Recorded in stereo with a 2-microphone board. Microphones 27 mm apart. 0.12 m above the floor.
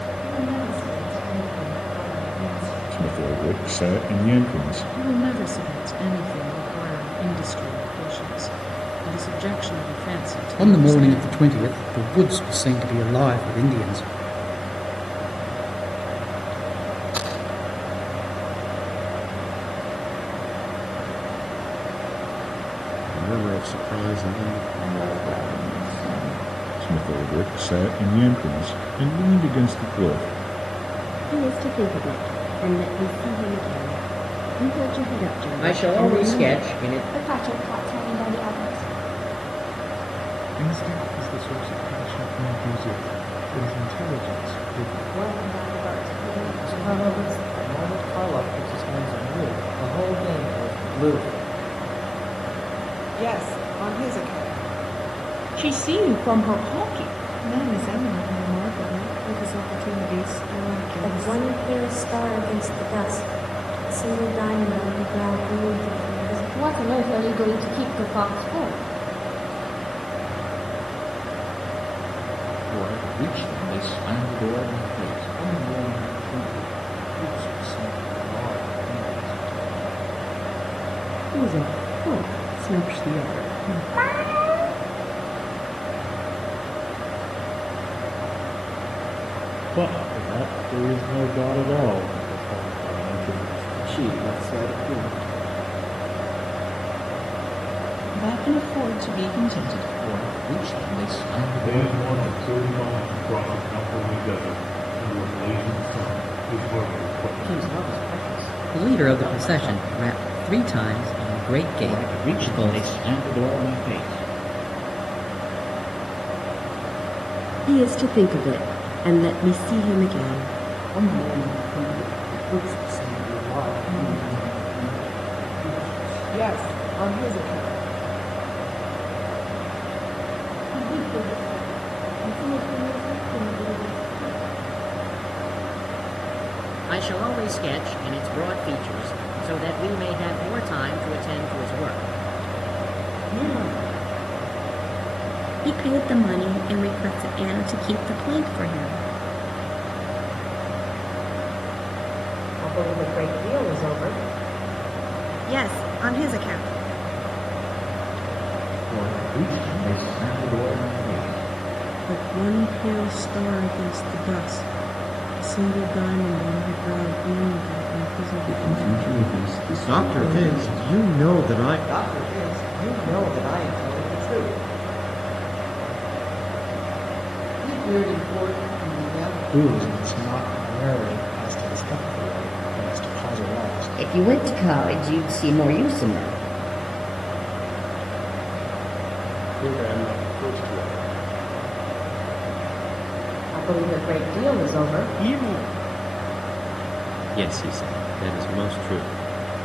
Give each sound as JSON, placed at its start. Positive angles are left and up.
{"t": 0.2, "sound": "a woman speaking", "side_deg": 0, "distance_m": 9.5}
{"t": 2.9, "sound": "a man speaking", "side_deg": 30, "distance_m": 2.0}
{"t": 5.0, "sound": "a woman speaking", "side_deg": 10, "distance_m": 1.9}
{"t": 10.6, "sound": "a man speaking", "side_deg": 5, "distance_m": 1.7}
{"t": 17.2, "sound": "a crack", "side_deg": -60, "distance_m": 6.5}
{"t": 23.1, "sound": "a man speaking", "side_deg": -10, "distance_m": 1.2}
{"t": 24.8, "sound": "a woman speaking", "side_deg": -65, "distance_m": 7.5}
{"t": 26.8, "sound": "a man speaking", "side_deg": -30, "distance_m": 1.2}
{"t": 31.3, "sound": "a woman speaking", "side_deg": 40, "distance_m": 1.6}
{"t": 35.6, "sound": "a man speaking", "side_deg": 25, "distance_m": 1.6}
{"t": 37.1, "sound": "a woman speaking", "side_deg": 30, "distance_m": 4.5}
{"t": 40.6, "sound": "a man speaking", "side_deg": 40, "distance_m": 1.9}
{"t": 45.1, "sound": "a woman speaking", "side_deg": -40, "distance_m": 5.5}
{"t": 46.6, "sound": "a man speaking", "side_deg": 5, "distance_m": 3.5}
{"t": 53.2, "sound": "a woman speaking", "side_deg": 15, "distance_m": 3.0}
{"t": 55.6, "sound": "a woman speaking", "side_deg": -40, "distance_m": 2.5}
{"t": 57.4, "sound": "a woman speaking", "side_deg": -30, "distance_m": 2.5}
{"t": 61.0, "sound": "a woman speaking", "side_deg": 20, "distance_m": 6.5}
{"t": 66.5, "sound": "a woman speaking", "side_deg": -50, "distance_m": 4.0}
{"t": 72.7, "sound": "a man speaking", "side_deg": 55, "distance_m": 3.0}
{"t": 75.4, "sound": "a man speaking", "side_deg": 30, "distance_m": 4.5}
{"t": 81.3, "sound": "a woman speaking", "side_deg": 5, "distance_m": 1.6}
{"t": 83.9, "sound": "a cat meowing", "side_deg": -60, "distance_m": 3.5}
{"t": 89.8, "sound": "a man speaking", "side_deg": -45, "distance_m": 2.0}
{"t": 93.8, "sound": "a man speaking", "side_deg": 10, "distance_m": 7.0}
{"t": 98.2, "sound": "a woman speaking", "side_deg": 45, "distance_m": 3.5}
{"t": 100.0, "sound": "a man speaking", "side_deg": -5, "distance_m": 5.0}
{"t": 101.5, "sound": "a man speaking", "side_deg": 75, "distance_m": 5.5}
{"t": 107.4, "sound": "a man speaking", "side_deg": -50, "distance_m": 4.5}
{"t": 108.7, "sound": "a man speaking", "side_deg": -15, "distance_m": 1.6}
{"t": 111.8, "sound": "a man speaking", "side_deg": 40, "distance_m": 2.5}
{"t": 117.7, "sound": "a woman speaking", "side_deg": -25, "distance_m": 1.2}
{"t": 120.9, "sound": "a man speaking", "side_deg": -10, "distance_m": 7.0}
{"t": 123.8, "sound": "a man speaking", "side_deg": -35, "distance_m": 9.5}
{"t": 126.3, "sound": "a woman speaking", "side_deg": 45, "distance_m": 4.0}
{"t": 130.7, "sound": "a woman speaking", "side_deg": -65, "distance_m": 3.5}
{"t": 136.9, "sound": "a man speaking", "side_deg": 20, "distance_m": 1.1}
{"t": 143.3, "sound": "a man speaking", "side_deg": -70, "distance_m": 7.5}
{"t": 145.7, "sound": "a woman speaking", "side_deg": -20, "distance_m": 1.3}
{"t": 152.6, "sound": "a woman speaking", "side_deg": 40, "distance_m": 5.5}
{"t": 155.5, "sound": "a woman speaking", "side_deg": -25, "distance_m": 1.3}
{"t": 158.9, "sound": "a man speaking", "side_deg": 75, "distance_m": 5.5}
{"t": 162.1, "sound": "a woman speaking", "side_deg": -5, "distance_m": 1.4}
{"t": 168.5, "sound": "a man speaking", "side_deg": -10, "distance_m": 4.5}
{"t": 169.9, "sound": "a man speaking", "side_deg": 0, "distance_m": 1.5}
{"t": 171.9, "sound": "a man speaking", "side_deg": -35, "distance_m": 6.5}
{"t": 177.6, "sound": "a man speaking", "side_deg": -45, "distance_m": 5.5}
{"t": 179.5, "sound": "a man speaking", "side_deg": 45, "distance_m": 3.5}
{"t": 184.0, "sound": "a woman speaking", "side_deg": 30, "distance_m": 2.0}
{"t": 189.6, "sound": "a man speaking", "side_deg": 55, "distance_m": 3.5}
{"t": 193.5, "sound": "a woman speaking", "side_deg": -50, "distance_m": 5.0}
{"t": 195.2, "sound": "a man speaking", "side_deg": 45, "distance_m": 1.9}
{"t": 197.4, "sound": "a man speaking", "side_deg": -15, "distance_m": 1.5}